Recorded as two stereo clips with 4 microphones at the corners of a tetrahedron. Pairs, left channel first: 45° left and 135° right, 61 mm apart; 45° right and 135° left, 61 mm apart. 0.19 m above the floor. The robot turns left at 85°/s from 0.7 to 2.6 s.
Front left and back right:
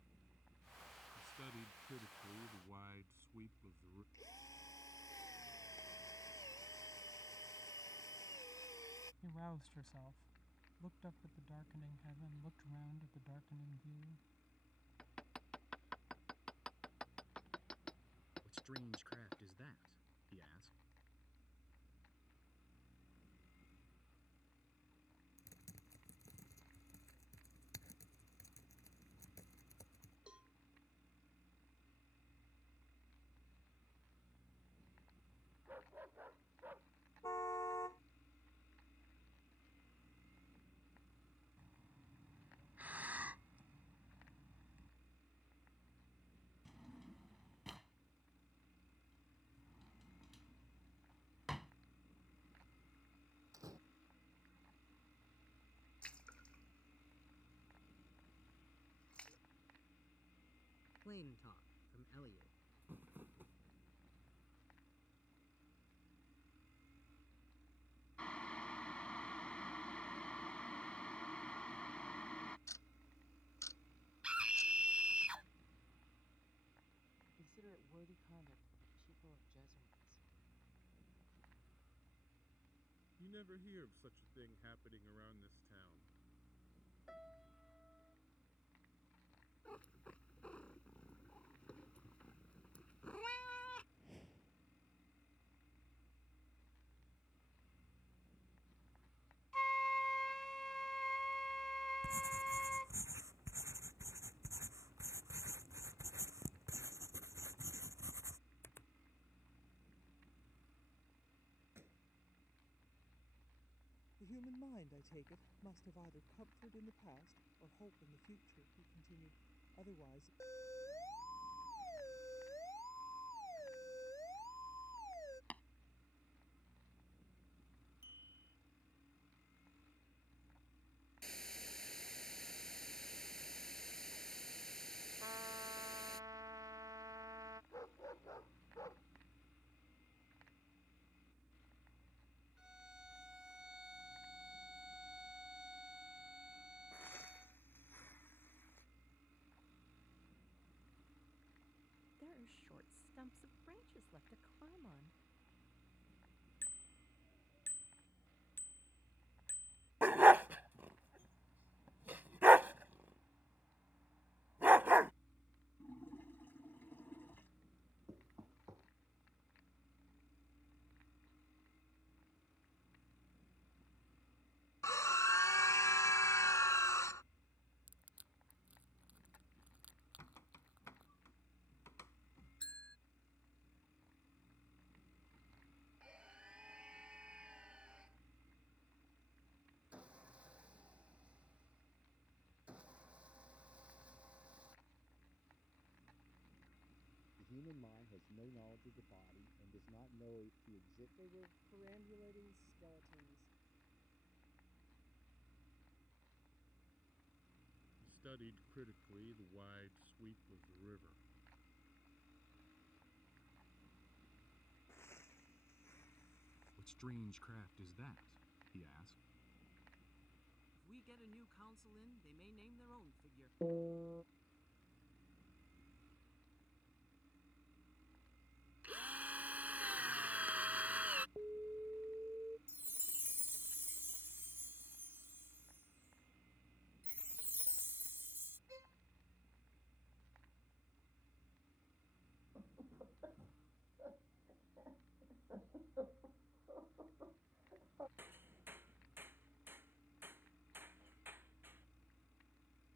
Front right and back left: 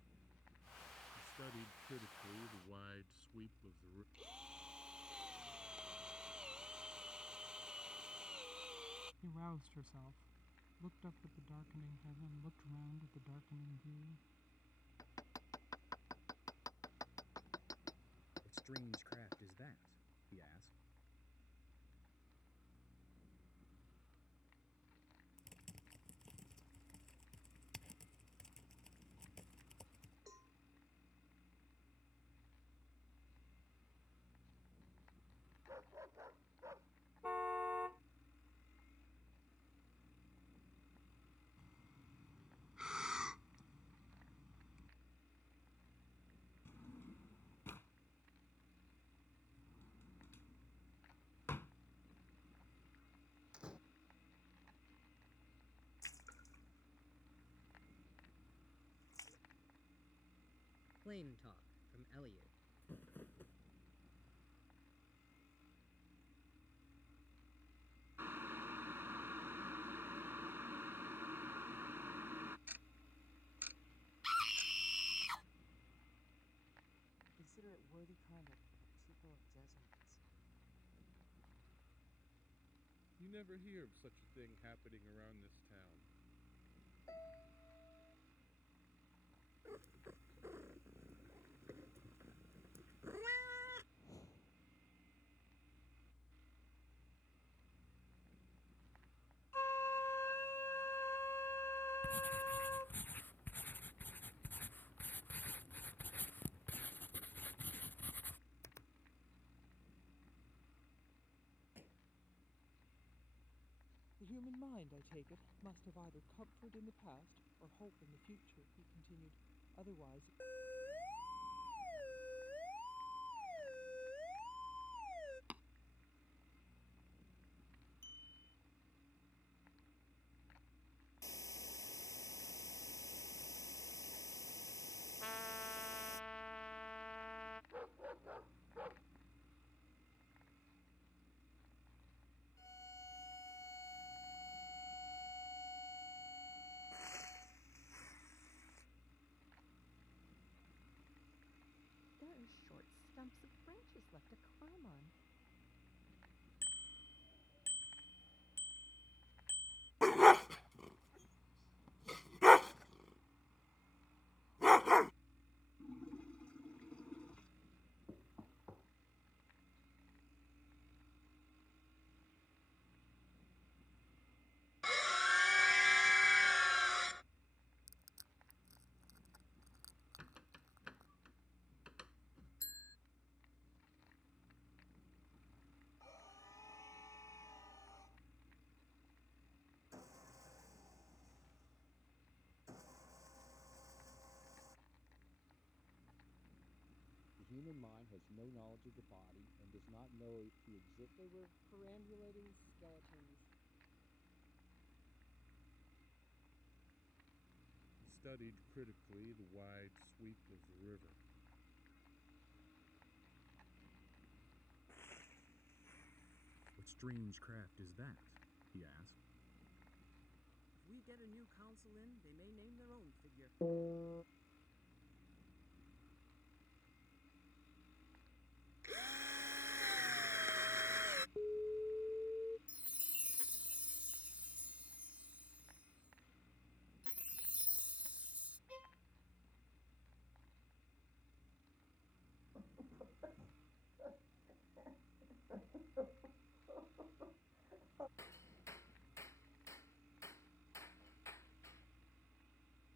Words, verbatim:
He studied critically the wide sweep of the river. He roused herself, looked up at the darkening heaven, looked round at the darkening view. What strange craft is that? He asked. Plane Talk from Elliot. Consider it worthy conduct for the pupil of Jesuits. You never hear of such a thing happening around this town. The human mind, I take it, must have either comfort in the past or hope in the future, he continued. Otherwise... There are short stumps of branches left to climb on. The human mind has no knowledge of the body and does not know it to exist. They were perambulating skeletons. He studied critically the wide sweep of the river. What strange craft is that? He asked. If we get a new council in, they may name their own figure.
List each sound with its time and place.
1.1 s a man speaking: 30° right; by 4.0 s 150° right
4.1 s a drill: 60° left
9.2 s a woman speaking: 110° left
15.0 s hammering: 30° right
18.4 s a man speaking: 55° right
25.4 s typing on a keyboard: 35° left
30.3 s a cowbell: 155° left
35.7 s a dog barking: 170° left
37.2 s a car horn: 70° left
41.6 s breathing: 160° right
46.6 s a drawer: 50° right
53.5 s a door slam: 150° right
56.0 s a splash: 25° right
61.0 s a man speaking: 60° left
62.8 s crumpling: 90° right
68.2 s boiling: 110° left
72.7 s ticking: 80° left
74.2 s a scream: 150° right
77.3 s a woman speaking: 65° right
83.2 s a man speaking: 170° right
87.1 s a piano: 55° right
89.7 s a cat meowing: 110° left
93.9 s a whoosh: 45° right
99.5 s a flute: 35° right
102.0 s writing: 105° right
108.6 s a finger snap: 5° right
111.8 s a pop: 175° right
114.2 s a woman speaking: 20° left
120.4 s a siren: 10° left; by 125.4 s 30° left
125.5 s tapping: 90° left
128.0 s a clink: 90° right
131.2 s a hiss: 35° right
135.2 s a trumpet: 120° right
137.7 s a dog barking: 70° left
142.6 s a violin: 60° right
146.9 s laughter: 10° right
152.2 s a woman speaking: 50° right
156.6 s a bicycle bell: 5° right
160.0 s a dog barking: 130° right
165.8 s a splash: 15° left
168.1 s knocking: 160° right
174.8 s a scream: 45° left
177.9 s crushing: 160° left
180.2 s a squeak: 65° left
182.6 s a bell: 30° right
186.0 s a scream: 65° right
189.9 s sawing: 155° left
197.4 s a man speaking: 50° left
201.2 s a woman speaking: 110° right
208.0 s a man speaking: 165° left
214.9 s laughter: straight ahead
216.8 s a man speaking: 120° left
220.8 s a woman speaking: 130° left
223.6 s a piano: 60° right
228.8 s a drill: 165° left
231.4 s an alarm: 160° right
232.7 s a chime: 170° right
238.7 s a violin: 160° right
242.6 s laughter: straight behind
248.2 s hammering: 80° right